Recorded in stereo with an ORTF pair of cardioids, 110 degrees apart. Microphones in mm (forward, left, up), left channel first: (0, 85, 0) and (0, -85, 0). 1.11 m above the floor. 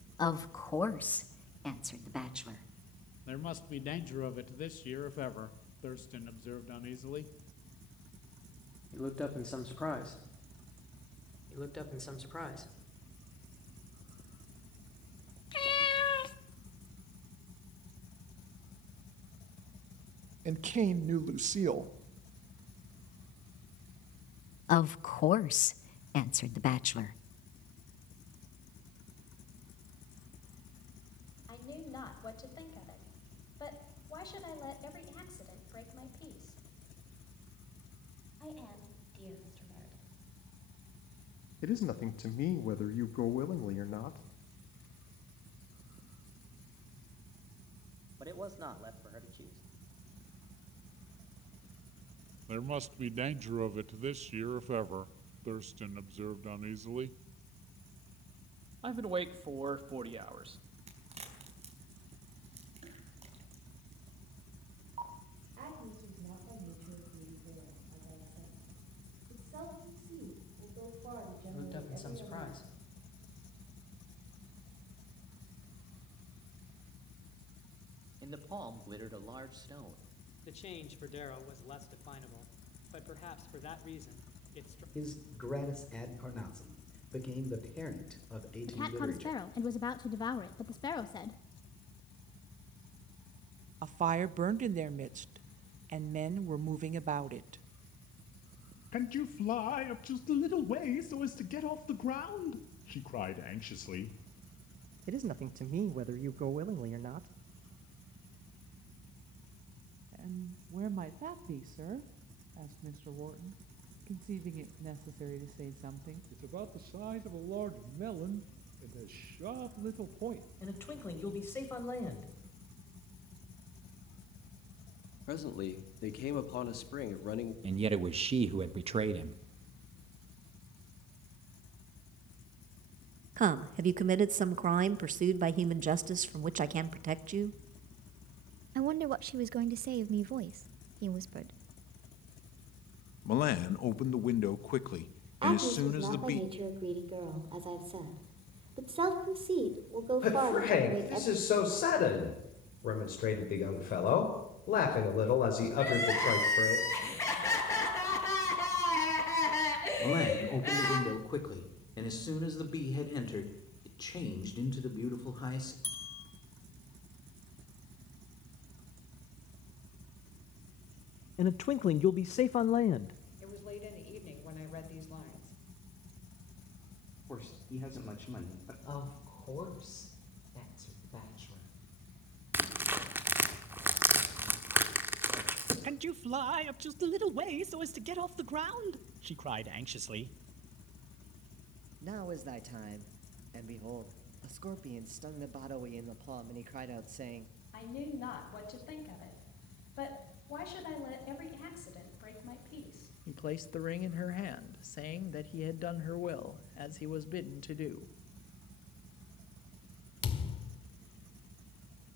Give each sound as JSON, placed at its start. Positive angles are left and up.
{"t": 0.2, "sound": "a woman speaking", "azimuth_deg": 25, "distance_m": 1.5}
{"t": 3.3, "sound": "a man speaking", "azimuth_deg": 55, "distance_m": 1.3}
{"t": 8.9, "sound": "a man speaking", "azimuth_deg": 5, "distance_m": 2.5}
{"t": 11.5, "sound": "a man speaking", "azimuth_deg": 5, "distance_m": 3.5}
{"t": 15.5, "sound": "a cat meowing", "azimuth_deg": 30, "distance_m": 1.1}
{"t": 20.4, "sound": "a woman speaking", "azimuth_deg": -45, "distance_m": 1.3}
{"t": 24.7, "sound": "a woman speaking", "azimuth_deg": 50, "distance_m": 0.6}
{"t": 31.5, "sound": "a woman speaking", "azimuth_deg": 25, "distance_m": 5.5}
{"t": 38.4, "sound": "a woman speaking", "azimuth_deg": 0, "distance_m": 8.0}
{"t": 41.6, "sound": "a man speaking", "azimuth_deg": 65, "distance_m": 1.4}
{"t": 48.2, "sound": "a man speaking", "azimuth_deg": -20, "distance_m": 2.5}
{"t": 52.5, "sound": "a man speaking", "azimuth_deg": -40, "distance_m": 0.7}
{"t": 58.8, "sound": "a man speaking", "azimuth_deg": -35, "distance_m": 1.6}
{"t": 60.9, "sound": "a crack", "azimuth_deg": -40, "distance_m": 4.5}
{"t": 65.6, "sound": "a woman speaking", "azimuth_deg": -70, "distance_m": 5.5}
{"t": 71.5, "sound": "a man speaking", "azimuth_deg": 30, "distance_m": 7.0}
{"t": 78.2, "sound": "a man speaking", "azimuth_deg": -25, "distance_m": 2.5}
{"t": 80.5, "sound": "a man speaking", "azimuth_deg": 40, "distance_m": 3.0}
{"t": 85.0, "sound": "a man speaking", "azimuth_deg": 5, "distance_m": 3.5}
{"t": 88.7, "sound": "a woman speaking", "azimuth_deg": 25, "distance_m": 1.1}
{"t": 93.8, "sound": "a woman speaking", "azimuth_deg": -50, "distance_m": 0.8}
{"t": 98.9, "sound": "a man speaking", "azimuth_deg": 55, "distance_m": 1.3}
{"t": 105.1, "sound": "a man speaking", "azimuth_deg": -55, "distance_m": 0.8}
{"t": 110.1, "sound": "a woman speaking", "azimuth_deg": -50, "distance_m": 1.1}
{"t": 116.3, "sound": "a man speaking", "azimuth_deg": -60, "distance_m": 1.1}
{"t": 120.6, "sound": "a man speaking", "azimuth_deg": 15, "distance_m": 7.0}
{"t": 125.3, "sound": "a man speaking", "azimuth_deg": 70, "distance_m": 2.5}
{"t": 127.6, "sound": "a man speaking", "azimuth_deg": -35, "distance_m": 1.1}
{"t": 133.4, "sound": "a woman speaking", "azimuth_deg": -50, "distance_m": 1.2}
{"t": 138.8, "sound": "a woman speaking", "azimuth_deg": -65, "distance_m": 0.6}
{"t": 143.2, "sound": "a man speaking", "azimuth_deg": 70, "distance_m": 1.4}
{"t": 145.4, "sound": "a woman speaking", "azimuth_deg": -30, "distance_m": 3.5}
{"t": 150.2, "sound": "a man speaking", "azimuth_deg": 60, "distance_m": 4.5}
{"t": 155.8, "sound": "crying", "azimuth_deg": 15, "distance_m": 8.5}
{"t": 160.0, "sound": "a man speaking", "azimuth_deg": 25, "distance_m": 4.0}
{"t": 165.8, "sound": "a bell", "azimuth_deg": 15, "distance_m": 6.0}
{"t": 171.4, "sound": "a man speaking", "azimuth_deg": 45, "distance_m": 0.7}
{"t": 173.4, "sound": "a woman speaking", "azimuth_deg": 45, "distance_m": 5.5}
{"t": 177.3, "sound": "a man speaking", "azimuth_deg": 10, "distance_m": 3.5}
{"t": 178.8, "sound": "a woman speaking", "azimuth_deg": 25, "distance_m": 4.0}
{"t": 182.5, "sound": "tearing paper", "azimuth_deg": -10, "distance_m": 2.0}
{"t": 185.8, "sound": "a man speaking", "azimuth_deg": -40, "distance_m": 0.7}
{"t": 192.0, "sound": "a man speaking", "azimuth_deg": -50, "distance_m": 1.4}
{"t": 197.7, "sound": "a woman speaking", "azimuth_deg": 65, "distance_m": 6.5}
{"t": 203.3, "sound": "a man speaking", "azimuth_deg": 55, "distance_m": 1.1}
{"t": 210.2, "sound": "a thud", "azimuth_deg": 35, "distance_m": 1.7}